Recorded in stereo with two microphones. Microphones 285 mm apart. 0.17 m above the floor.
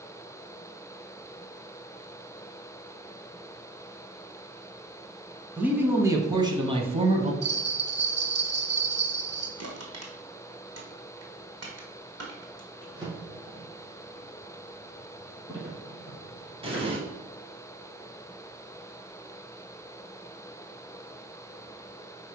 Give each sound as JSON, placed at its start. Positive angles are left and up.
{"t": 5.6, "sound": "a man speaking", "side_deg": -5, "distance_m": 1.5}
{"t": 7.4, "sound": "a bell", "side_deg": -40, "distance_m": 1.0}
{"t": 9.6, "sound": "crushing", "side_deg": -65, "distance_m": 1.5}
{"t": 12.8, "sound": "a drawer", "side_deg": -15, "distance_m": 3.0}
{"t": 16.6, "sound": "an explosion", "side_deg": -20, "distance_m": 1.7}